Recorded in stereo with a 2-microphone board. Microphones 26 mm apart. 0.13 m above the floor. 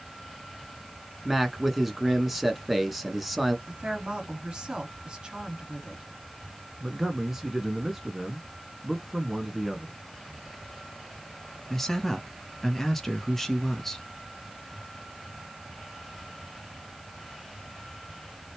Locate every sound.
1.2 s a man speaking: centre (ahead or behind), 1.2 m
3.7 s a woman speaking: 30° right (ahead or behind), 1.8 m
6.8 s a man speaking: 10° right (ahead or behind), 1.1 m
11.7 s a man speaking: 10° left (ahead or behind), 1.1 m